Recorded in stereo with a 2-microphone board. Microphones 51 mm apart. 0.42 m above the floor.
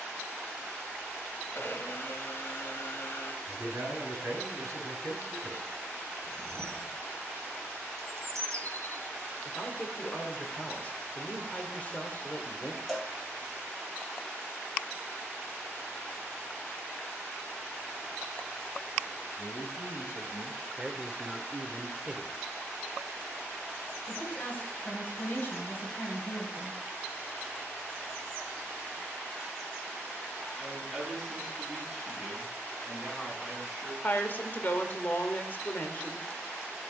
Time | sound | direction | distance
1.6 | a blender | 50° left (ahead or behind) | 1.0 m
3.5 | a man speaking | 70° right (ahead or behind) | 3 m
6.2 | a whoosh | 70° right (ahead or behind) | 1.1 m
8.0 | a bird | 75° right (ahead or behind) | 2.0 m
9.4 | a woman speaking | 30° left (ahead or behind) | 1.6 m
12.9 | a cowbell | 5° right (ahead or behind) | 1.9 m
19.4 | a man speaking | 45° left (ahead or behind) | 3.5 m
20.8 | a man speaking | 15° right (ahead or behind) | 0.9 m
24.1 | a woman speaking | 40° left (ahead or behind) | 2.5 m
30.6 | a woman speaking | 5° left (ahead or behind) | 4 m
34.0 | a woman speaking | 40° left (ahead or behind) | 1.1 m